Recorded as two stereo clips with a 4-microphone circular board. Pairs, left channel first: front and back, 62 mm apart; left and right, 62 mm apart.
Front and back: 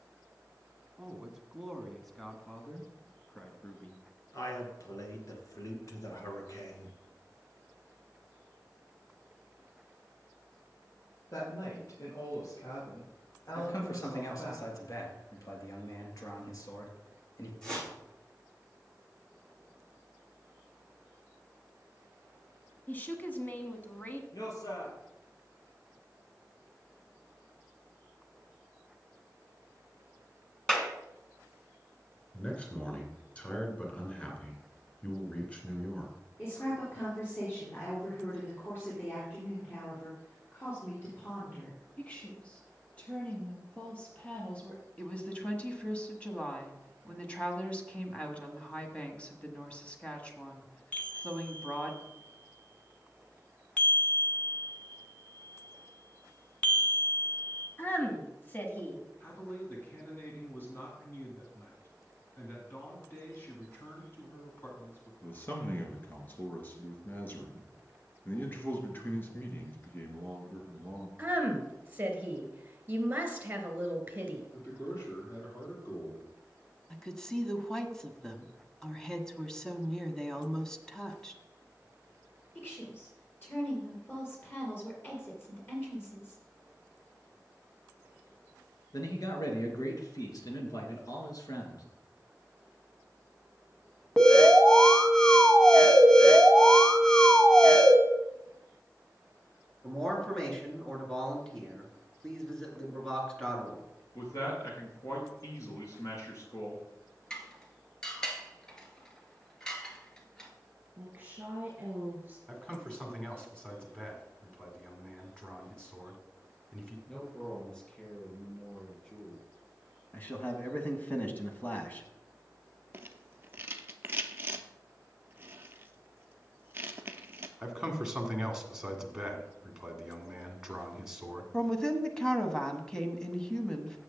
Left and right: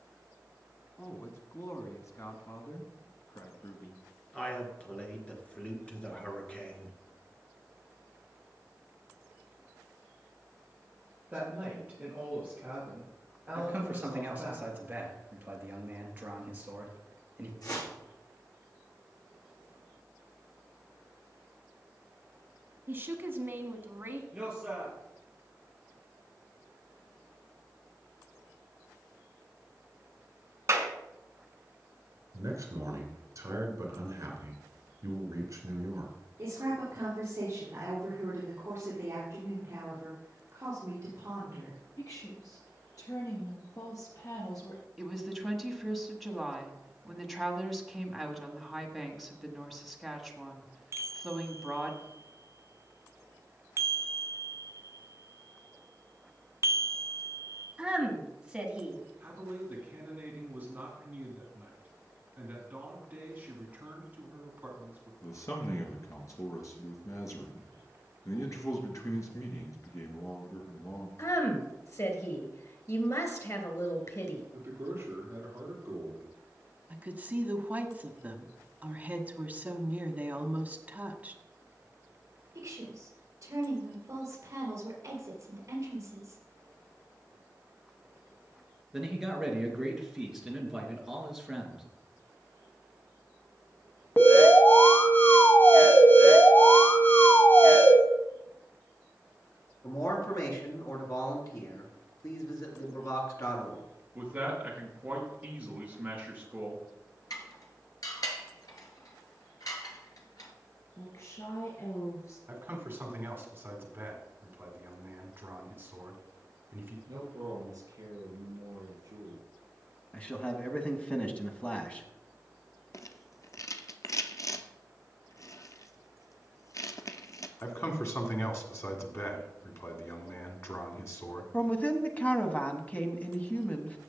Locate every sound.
1.0 s a man speaking: 115° left, 1.3 m; by 4.1 s 70° left, 2.5 m
4.3 s a man speaking: 20° left, 2.5 m
11.3 s a woman speaking: 25° right, 5 m
13.6 s a man speaking: 25° right, 3 m
17.6 s a whoosh: 80° left, 5.5 m
22.9 s a woman speaking: 50° right, 1.4 m
24.3 s a man speaking: 15° right, 4.5 m
30.7 s a clap: 80° right, 1.9 m
32.3 s a man speaking: 65° right, 2.5 m
36.4 s a woman speaking: 50° right, 4 m
42.0 s a woman speaking: 70° left, 5.5 m
45.0 s a woman speaking: 5° left, 1.5 m
50.9 s a chime: 65° right, 0.9 m
57.8 s a woman speaking: 25° right, 1.8 m
59.2 s a man speaking: 35° right, 2 m
65.2 s a man speaking: 60° left, 2.5 m
71.2 s a woman speaking: 120° left, 2.5 m
74.5 s a man speaking: 40° right, 4.5 m
76.9 s a woman speaking: 70° right, 1.1 m
82.5 s a woman speaking: 55° right, 5 m
88.9 s a man speaking: 5° right, 2.5 m
94.2 s an alarm: 70° left, 1.3 m
99.8 s a man speaking: 80° left, 3.5 m
104.2 s a man speaking: 25° right, 4 m
107.3 s dishes clattering: 80° left, 2.0 m
111.0 s a woman speaking: 120° left, 4 m
112.5 s a man speaking: 65° right, 1.8 m
117.1 s a man speaking: 70° right, 5 m
120.1 s a man speaking: 40° left, 1.4 m
122.9 s a rattle: 125° left, 0.8 m
127.6 s a man speaking: 105° left, 1.8 m
131.5 s a woman speaking: 65° left, 1.1 m